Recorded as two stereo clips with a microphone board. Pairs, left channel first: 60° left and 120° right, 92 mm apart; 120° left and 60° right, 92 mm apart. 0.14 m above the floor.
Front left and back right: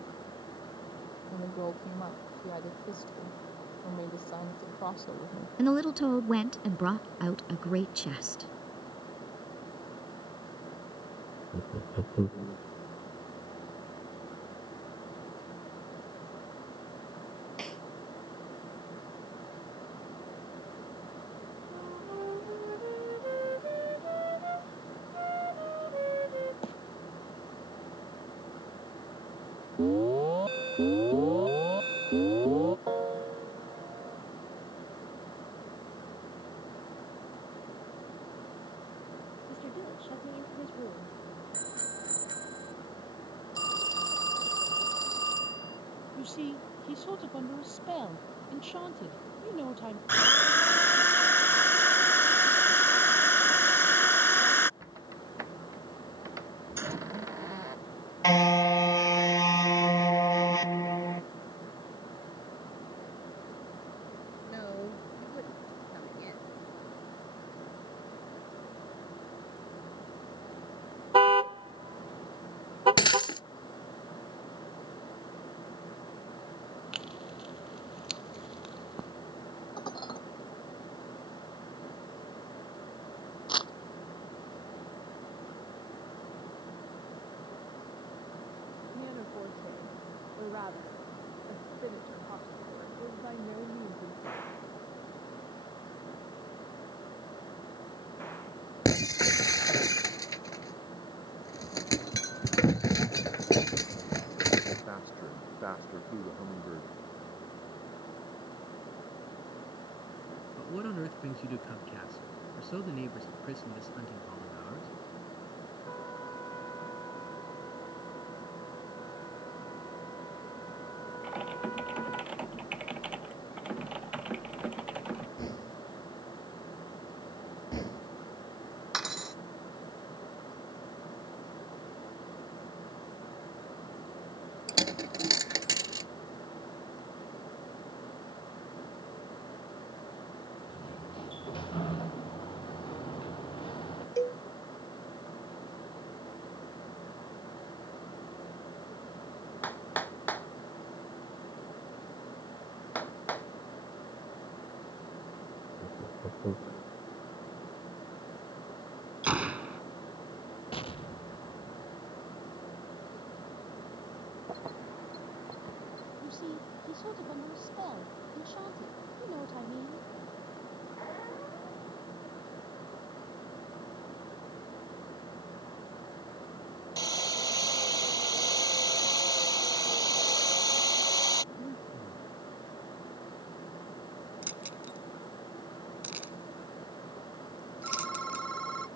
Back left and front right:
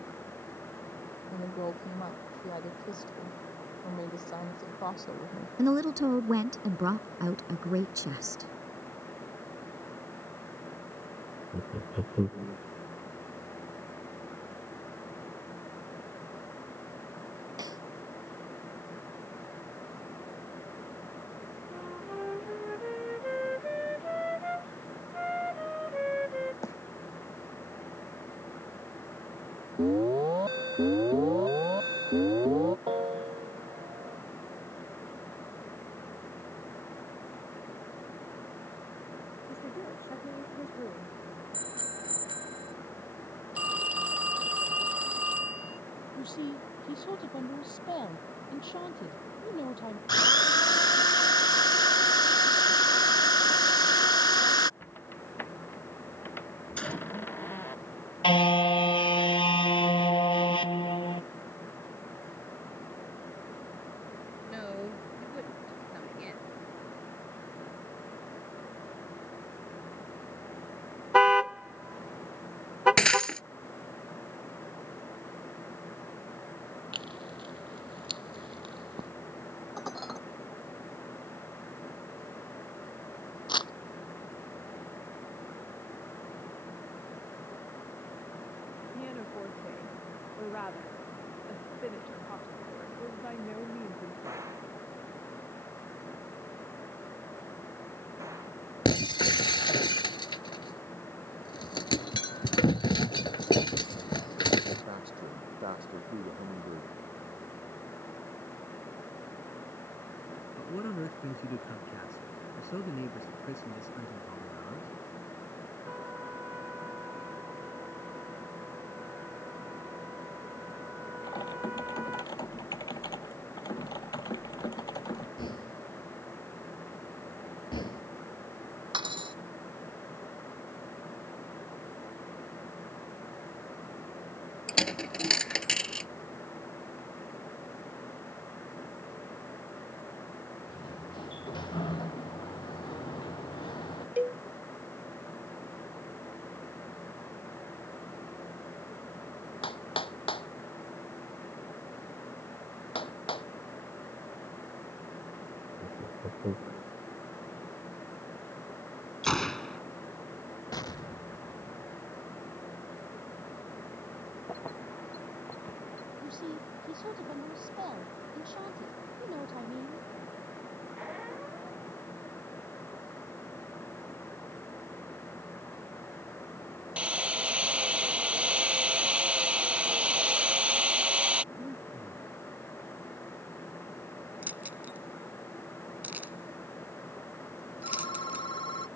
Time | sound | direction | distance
1.3 | a woman speaking | 90° left | ?
5.6 | a woman speaking | 45° right | ?
11.5 | laughter | 10° left | ?
17.6 | a snare drum | 20° right | ?
21.7 | a flute | 140° right | ?
26.6 | a bird | 65° left | ?
29.8 | an alarm | 100° right | ?
32.9 | a piano | 80° right | ?
39.5 | a woman speaking | 60° left | ?
41.5 | a bicycle bell | 85° right | ?
43.5 | a phone ringing | 15° left | ?
46.2 | a woman speaking | 155° left | ?
50.1 | a drill | 120° left | ?
54.8 | a squeak | 175° right | ?
56.8 | a gunshot | 170° right | ?
58.2 | a car horn | 110° left | ?
64.5 | a woman speaking | 20° left | ?
71.1 | a car horn | 140° right | ?
73.0 | breaking glass | 40° left | ?
76.9 | tearing paper | 35° right | ?
79.8 | dishes clattering | 30° left | ?
83.5 | crumpling | 90° left | ?
88.8 | a woman speaking | 165° right | ?
94.2 | a gunshot | 5° right | ?
98.8 | breaking glass | 105° left | ?
104.9 | a man speaking | 45° right | ?
110.6 | a man speaking | 140° left | ?
115.9 | a trumpet | 5° left | ?
121.2 | typing on a keyboard | 165° left | ?
125.4 | knocking | 100° left | ?
128.9 | cutlery clinking | 35° right | ?
134.7 | a dropped coin | 160° right | ?
140.7 | a sliding door | 85° left | ?
144.2 | a cowbell | 10° left | ?
149.6 | hammering | 130° left | ?
155.8 | laughter | 15° right | ?
159.2 | a gunshot | 165° right | ?
160.7 | an explosion | 75° left | ?
164.5 | keys jangling | 170° right | ?
166.2 | a woman speaking | 90° right | ?
171.0 | a squeak | 15° left | ?
177.0 | hammering | 15° left | ?
181.5 | breathing | 5° left | ?
184.4 | keys jangling | 90° right | ?
187.8 | a phone ringing | 140° left | ?